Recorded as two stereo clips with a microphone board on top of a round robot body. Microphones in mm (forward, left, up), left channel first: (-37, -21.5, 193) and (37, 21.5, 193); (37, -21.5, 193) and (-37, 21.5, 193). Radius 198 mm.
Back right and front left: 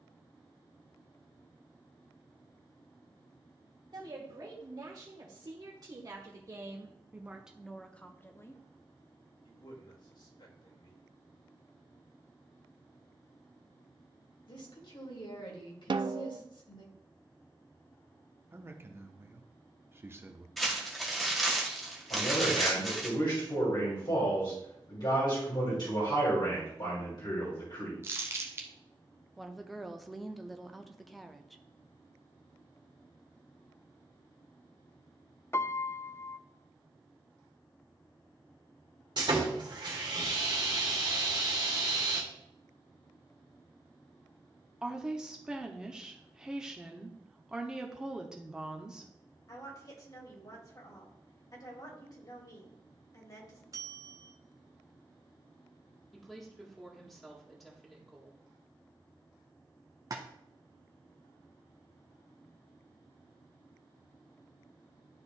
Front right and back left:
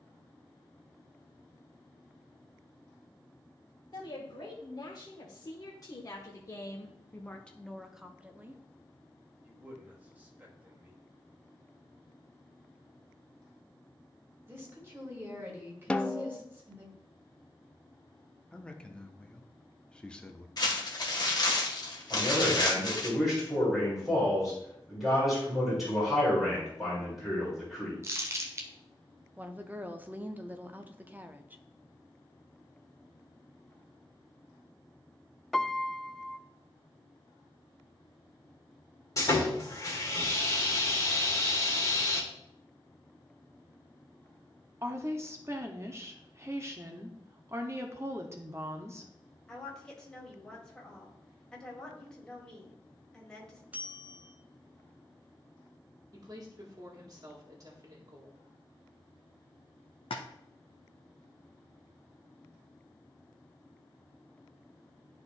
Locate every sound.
3.9 s a woman speaking: 5° left, 2.5 m; by 8.6 s 165° right, 1.2 m
9.4 s a man speaking: 140° right, 2.5 m
14.5 s a woman speaking: 150° right, 3 m
15.9 s a snare drum: 50° left, 0.6 m
18.5 s a man speaking: 35° left, 1.2 m
20.6 s crumpling: 60° right, 2.0 m
22.1 s a man speaking: 120° right, 3 m
28.0 s crumpling: 95° left, 0.7 m
29.4 s a woman speaking: 120° left, 0.9 m
35.5 s a piano: 110° right, 0.5 m
39.2 s sawing: 15° left, 2.5 m
44.8 s a woman speaking: 110° left, 1.1 m
49.5 s a woman speaking: 110° right, 2.5 m
53.7 s a bell: 80° left, 0.9 m
56.1 s a woman speaking: 120° left, 1.9 m
60.1 s a splash: 15° right, 0.9 m